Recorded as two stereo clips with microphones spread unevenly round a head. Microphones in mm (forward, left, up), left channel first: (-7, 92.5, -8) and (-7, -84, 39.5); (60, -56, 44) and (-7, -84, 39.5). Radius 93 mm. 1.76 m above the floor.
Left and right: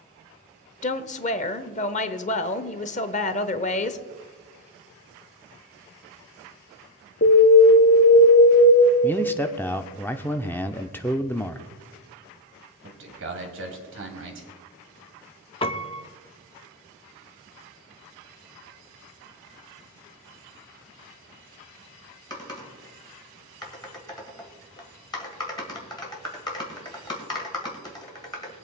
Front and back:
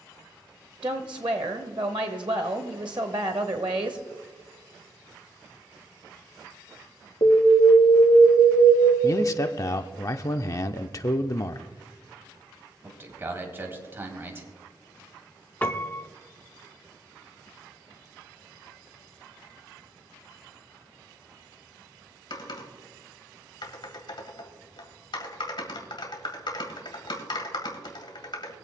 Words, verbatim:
Don't swear, though might as well. He was so bad other ways. Neely stepped out, rifle in hand, and towed the mark. Hope to God I judged the time right.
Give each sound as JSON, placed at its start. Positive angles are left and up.
{"t": 0.8, "sound": "a woman speaking", "azimuth_deg": 145, "distance_m": 0.8}
{"t": 7.2, "sound": "an alarm", "azimuth_deg": 60, "distance_m": 3.0}
{"t": 9.0, "sound": "a man speaking", "azimuth_deg": 0, "distance_m": 0.5}
{"t": 12.8, "sound": "a man speaking", "azimuth_deg": -100, "distance_m": 2.5}
{"t": 15.6, "sound": "a piano", "azimuth_deg": 25, "distance_m": 0.5}
{"t": 22.3, "sound": "typing on a keyboard", "azimuth_deg": 15, "distance_m": 2.0}